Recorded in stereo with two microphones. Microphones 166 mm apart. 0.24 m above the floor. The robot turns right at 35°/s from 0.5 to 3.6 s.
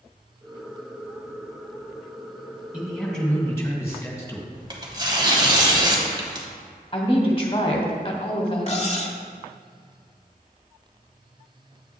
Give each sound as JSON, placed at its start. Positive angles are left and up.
{"t": 2.7, "sound": "a man speaking", "azimuth_deg": -10, "distance_m": 2.5}
{"t": 4.5, "sound": "tearing paper", "side_deg": -30, "distance_m": 1.2}
{"t": 6.9, "sound": "a woman speaking", "side_deg": 35, "distance_m": 1.1}
{"t": 8.7, "sound": "cutlery clinking", "side_deg": 45, "distance_m": 0.8}